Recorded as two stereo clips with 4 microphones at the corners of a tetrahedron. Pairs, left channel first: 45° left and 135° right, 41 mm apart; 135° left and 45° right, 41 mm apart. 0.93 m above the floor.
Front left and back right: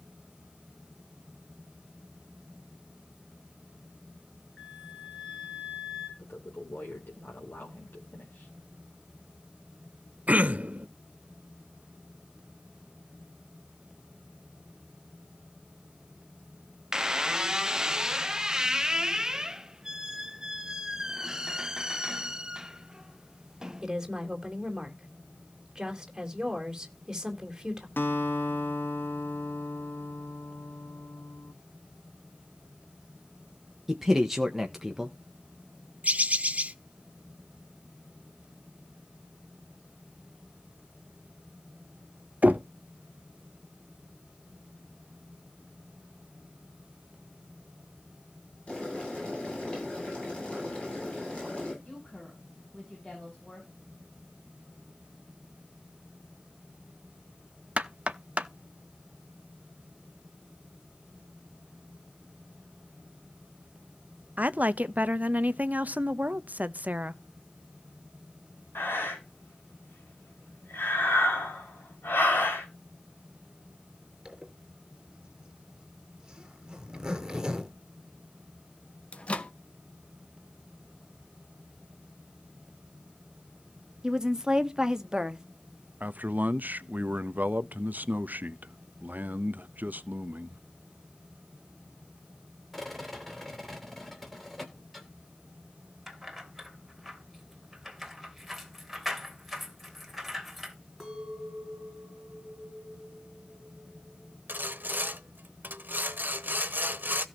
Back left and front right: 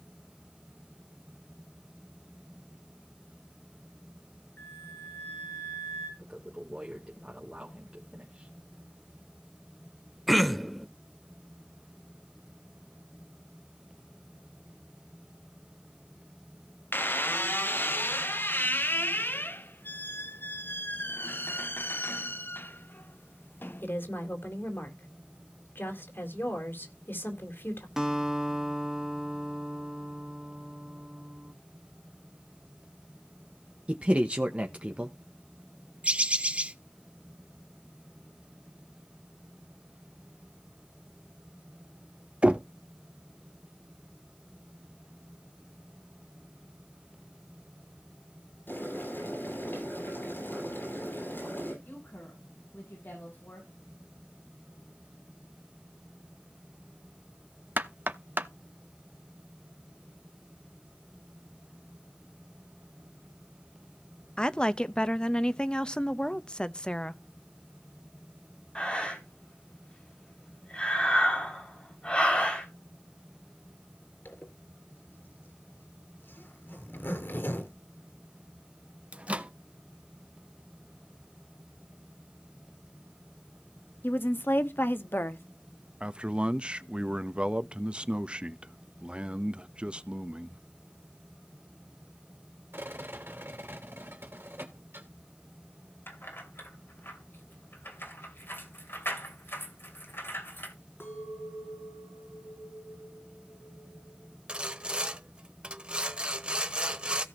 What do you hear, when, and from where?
4.6 s a flute: 125° left, 8.5 m
6.2 s a woman speaking: 20° left, 3 m
10.3 s throat clearing: 140° right, 0.7 m
16.9 s a squeak: 150° left, 0.7 m
23.8 s a woman speaking: 150° left, 3.5 m
28.0 s a guitar: 30° left, 1.6 m
33.9 s a man speaking: 60° right, 1.0 m
36.0 s a bird: 90° right, 0.8 m
42.4 s knocking: 95° right, 0.8 m
48.7 s boiling: 110° left, 9.5 m
51.8 s a woman speaking: 120° left, 6 m
57.8 s knocking: 75° right, 0.8 m
64.4 s a woman speaking: 165° right, 0.7 m
68.8 s breathing: 75° left, 4.5 m
74.2 s a zipper: 150° left, 3.5 m
79.1 s a microwave: 5° right, 0.9 m
84.0 s a woman speaking: 155° left, 1.2 m
86.0 s a man speaking: 100° right, 0.7 m
92.7 s a rattle: 40° right, 3 m
96.1 s keys jangling: 140° left, 2.5 m
101.0 s a clink: 130° left, 7.5 m
104.5 s sawing: 105° right, 1.1 m